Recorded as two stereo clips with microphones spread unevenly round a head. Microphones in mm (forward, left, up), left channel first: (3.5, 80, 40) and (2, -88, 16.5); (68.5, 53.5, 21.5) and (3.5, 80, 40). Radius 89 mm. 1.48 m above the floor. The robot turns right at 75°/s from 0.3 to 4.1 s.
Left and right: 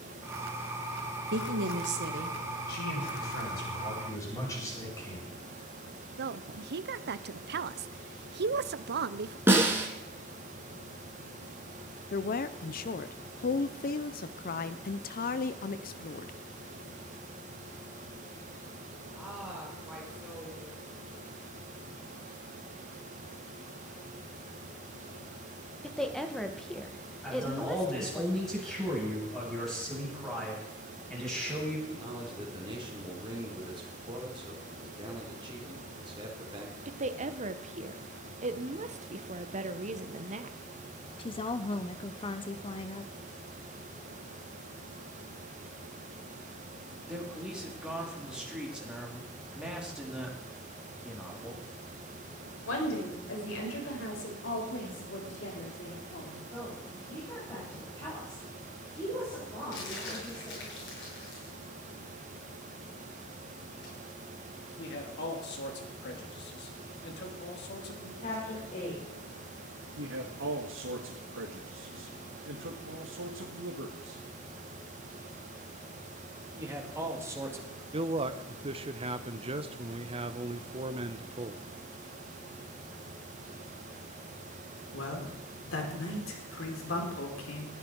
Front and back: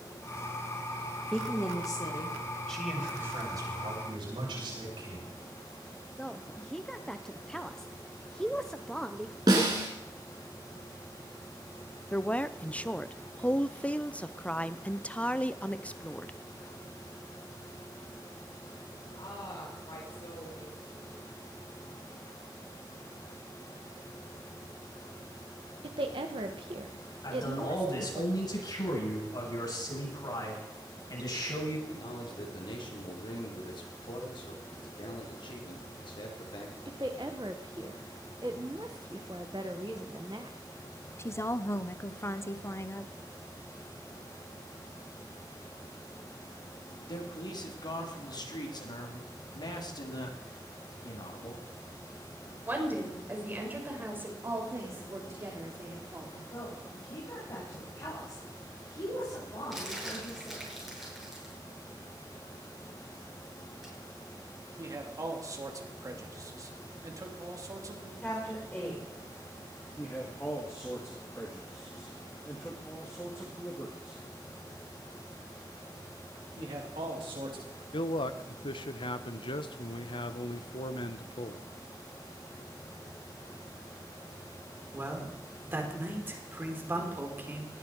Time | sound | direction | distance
1.3 | a woman speaking | 115° right | 1.9 m
2.7 | a man speaking | 55° left | 9 m
6.2 | a woman speaking | 105° right | 0.8 m
9.5 | a snare drum | 170° right | 2.5 m
12.1 | a woman speaking | 50° left | 0.7 m
19.1 | a woman speaking | 5° right | 6 m
25.8 | a woman speaking | 175° left | 1.5 m
27.2 | a man speaking | straight ahead | 9 m
31.9 | a man speaking | 25° right | 4.5 m
36.9 | a woman speaking | 140° right | 1.2 m
41.2 | a woman speaking | 25° left | 0.9 m
47.1 | a man speaking | 5° right | 3.5 m
52.7 | a woman speaking | 95° left | 6 m
54.4 | a woman speaking | 115° left | 3.5 m
56.5 | a woman speaking | 20° left | 7.5 m
59.7 | crumpling | 70° left | 9.5 m
64.8 | a man speaking | 120° left | 3 m
68.2 | a woman speaking | 50° left | 5 m
70.0 | a man speaking | 100° right | 2 m
76.6 | a man speaking | 165° right | 3 m
77.9 | a man speaking | 30° right | 1.1 m
84.9 | a man speaking | 100° left | 4 m